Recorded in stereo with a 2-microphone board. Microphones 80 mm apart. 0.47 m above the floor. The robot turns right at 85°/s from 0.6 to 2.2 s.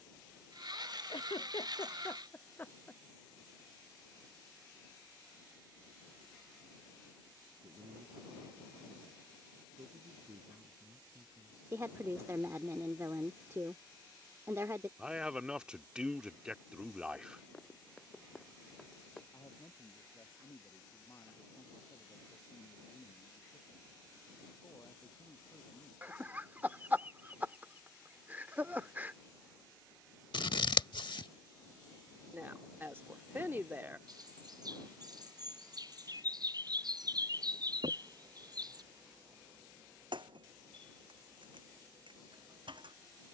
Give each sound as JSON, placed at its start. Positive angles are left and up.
{"t": 1.1, "sound": "a giggle", "side_deg": 65}
{"t": 7.6, "sound": "a man speaking", "side_deg": -80}
{"t": 11.7, "sound": "a woman speaking", "side_deg": -35}
{"t": 15.0, "sound": "a man speaking", "side_deg": -10}
{"t": 17.5, "sound": "running footsteps", "side_deg": 10}
{"t": 19.3, "sound": "a man speaking", "side_deg": 45}
{"t": 26.0, "sound": "laughter", "side_deg": -20}
{"t": 30.3, "sound": "scissors", "side_deg": 75}
{"t": 32.3, "sound": "a woman speaking", "side_deg": -25}
{"t": 34.1, "sound": "a bird", "side_deg": -55}
{"t": 37.8, "sound": "a crack", "side_deg": -90}